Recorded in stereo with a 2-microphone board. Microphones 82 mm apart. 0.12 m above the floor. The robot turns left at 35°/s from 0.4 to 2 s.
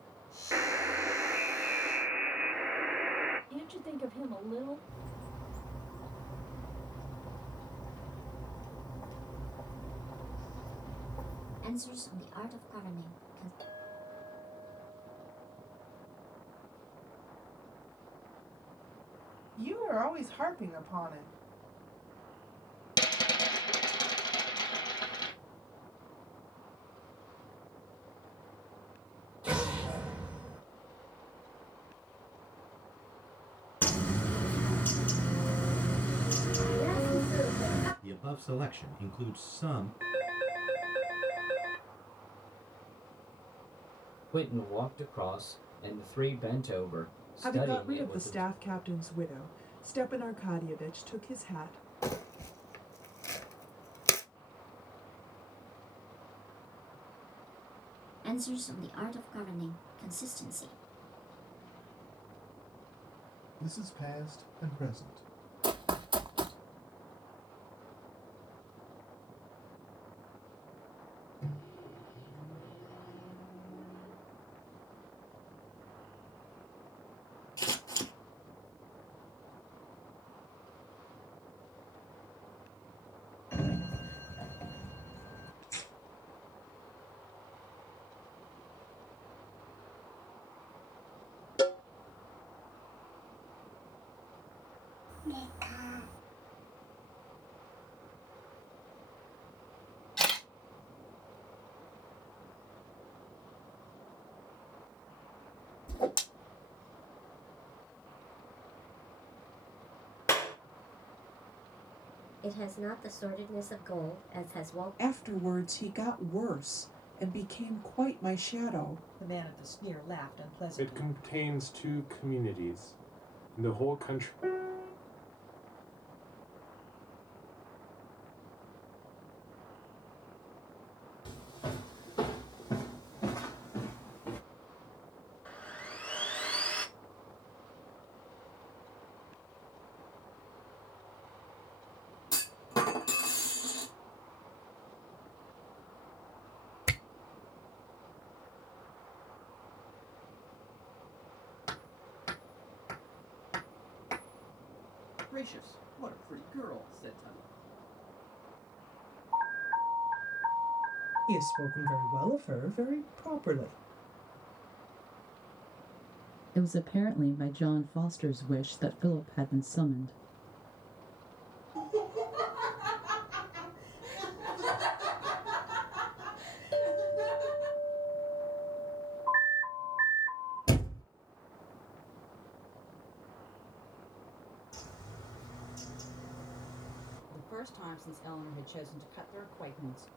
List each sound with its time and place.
0.5 s a buzzer: 125° right, 0.8 m; by 3.4 s 175° right, 0.8 m
3.5 s a woman speaking: 5° right (ahead or behind), 1.7 m
4.9 s a bird: 55° left (ahead or behind), 1.5 m
11.6 s a woman speaking: 35° left (ahead or behind), 2.5 m
13.6 s a clink: 45° left (ahead or behind), 1.8 m
19.6 s a woman speaking: 30° right (ahead or behind), 2 m
23.0 s a rattle: 65° left (ahead or behind), 2.0 m
29.4 s an explosion: 15° right (ahead or behind), 1.5 m
33.8 s a bird: 25° left (ahead or behind), 1.2 m
38.0 s a man speaking: 30° right (ahead or behind), 1.8 m
40.0 s a phone ringing: 30° right (ahead or behind), 1.2 m
44.3 s a man speaking: 45° left (ahead or behind), 3 m
47.4 s a woman speaking: 20° left (ahead or behind), 1.1 m
52.0 s crumpling: 40° left (ahead or behind), 0.5 m
58.2 s a woman speaking: centre (ahead or behind), 1.8 m
63.6 s a man speaking: 45° left (ahead or behind), 2 m
65.6 s running footsteps: 80° right, 0.6 m
71.4 s a microwave: 35° left (ahead or behind), 1.6 m
77.6 s scissors: 50° left (ahead or behind), 1.4 m
83.5 s a sliding door: 35° left (ahead or behind), 0.5 m
85.6 s tearing paper: 40° left (ahead or behind), 1.4 m
91.6 s a cowbell: 60° left (ahead or behind), 2.5 m
95.1 s a child speaking: 40° right (ahead or behind), 1.4 m
100.2 s a camera shutter: 5° left (ahead or behind), 1.6 m
105.9 s a whoosh: 80° left, 2 m
110.3 s a clap: 35° left (ahead or behind), 1.6 m
112.4 s a woman speaking: 35° left (ahead or behind), 1.6 m
115.0 s a woman speaking: 40° left (ahead or behind), 2 m
119.2 s a man speaking: 55° left (ahead or behind), 2 m
120.8 s a man speaking: 40° left (ahead or behind), 2.5 m
124.4 s a piano: 15° right (ahead or behind), 1.1 m
131.2 s footsteps: 80° left, 2.5 m; by 134.4 s 25° left (ahead or behind), 1.6 m
135.4 s sawing: 20° left (ahead or behind), 0.6 m
142.3 s a clunk: 55° left (ahead or behind), 1.6 m
146.9 s a camera shutter: 40° right (ahead or behind), 1.7 m
151.7 s hammering: 40° left (ahead or behind), 2.5 m
155.3 s a man speaking: 40° left (ahead or behind), 2.5 m
159.3 s an alarm: 5° right (ahead or behind), 1.5 m
161.3 s a woman speaking: 45° right (ahead or behind), 1.5 m
166.6 s a woman speaking: 40° left (ahead or behind), 2 m
171.8 s laughter: 40° right (ahead or behind), 1.7 m
176.7 s a clink: 60° left (ahead or behind), 2.5 m
179.3 s an alarm: 30° right (ahead or behind), 1.7 m
180.7 s a door slam: 55° left (ahead or behind), 1.4 m
184.7 s a bird: 55° left (ahead or behind), 2.5 m
187.3 s a woman speaking: 45° left (ahead or behind), 3 m